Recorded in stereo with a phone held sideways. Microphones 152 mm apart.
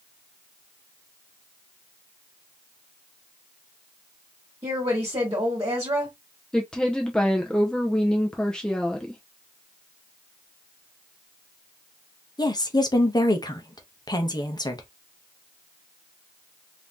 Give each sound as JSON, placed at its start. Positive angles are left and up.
{"t": 4.6, "sound": "a woman speaking", "side_deg": -30, "distance_m": 1.3}
{"t": 6.5, "sound": "a woman speaking", "side_deg": 5, "distance_m": 0.5}
{"t": 12.4, "sound": "a woman speaking", "side_deg": 30, "distance_m": 0.6}